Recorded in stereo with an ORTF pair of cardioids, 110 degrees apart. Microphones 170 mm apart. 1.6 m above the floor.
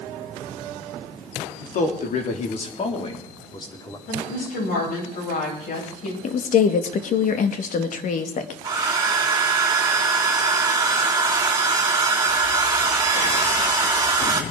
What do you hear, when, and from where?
1.6 s a man speaking: 55° left, 3.5 m; by 4.0 s 20° left, 4 m
4.1 s a woman speaking: 60° left, 9 m
6.2 s a woman speaking: 50° left, 2 m
8.6 s a hair dryer: 25° right, 3 m